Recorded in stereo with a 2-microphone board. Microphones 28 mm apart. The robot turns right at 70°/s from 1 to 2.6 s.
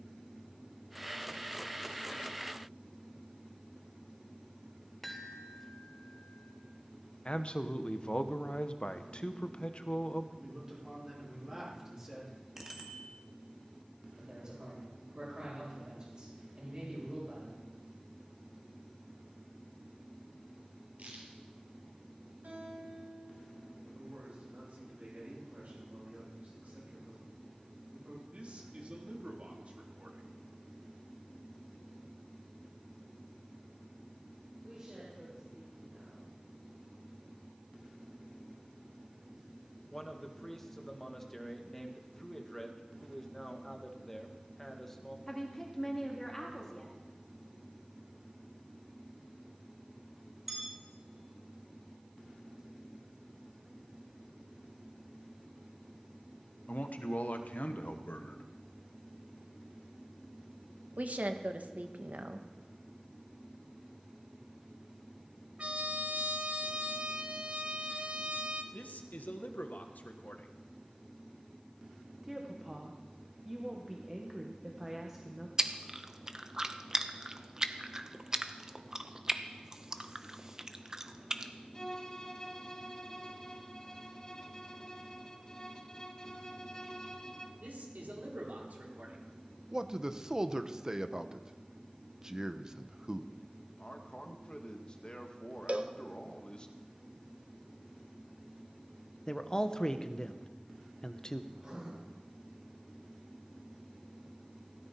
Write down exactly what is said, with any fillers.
Absolutely vulgarized by too perpetual a... We looked upon them and we laughed and said, "But there is a party who are crying out for vengeance, and you may be ruled by them." The words do not seem to make any impression on the others, except your husband. This is a LibriVox recording. We should speak now. One of the priests of the monastery, named Fruidred, who is now abbot there, had a small... Have you picked many of your apples yet? I want to do all I can to help Bernard. We shan't go to sleep, you know. This is a LibriVox recording. Dear Papa, you won't be angry if I ask you nothing. This is a LibriVox recording. What do the soldiers say about it? Jeers and who? Our confidence, therefore, after all, is... They were all three condemned, and the two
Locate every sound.
5.0 s a chime: 10° left (ahead or behind), 1.5 m
7.2 s a man speaking: 40° left (ahead or behind), 0.9 m
10.4 s a man speaking: 25° right (ahead or behind), 6 m
12.6 s a bicycle bell: 15° right (ahead or behind), 2 m
14.2 s a man speaking: 30° right (ahead or behind), 8.5 m
21.0 s a crack: 70° right (ahead or behind), 5.5 m
22.4 s a guitar: 80° right, 5.5 m
23.8 s a man speaking: 70° right (ahead or behind), 7.5 m
28.3 s a man speaking: 50° right (ahead or behind), 3.5 m
34.6 s a woman speaking: 30° right (ahead or behind), 5 m
39.9 s a man speaking: 15° left (ahead or behind), 1.7 m
45.3 s a woman speaking: 10° left (ahead or behind), 3 m
50.5 s a bell: 10° right (ahead or behind), 5 m
56.7 s a man speaking: 75° left (ahead or behind), 1.3 m
61.0 s a woman speaking: 70° right (ahead or behind), 1.4 m
65.6 s a trumpet: 40° right (ahead or behind), 1.1 m
68.7 s a man speaking: 75° left (ahead or behind), 1.4 m
72.2 s a woman speaking: 20° right (ahead or behind), 1.4 m
75.6 s chewing: 25° right (ahead or behind), 0.8 m
81.7 s a violin: 20° left (ahead or behind), 1.3 m
87.6 s a man speaking: 85° right, 4 m
89.7 s a man speaking: 20° right (ahead or behind), 0.8 m
93.8 s a man speaking: 40° left (ahead or behind), 1.5 m
95.7 s a cowbell: 50° right (ahead or behind), 0.8 m
99.3 s a man speaking: 20° left (ahead or behind), 1.0 m
101.5 s writing: 40° right (ahead or behind), 9 m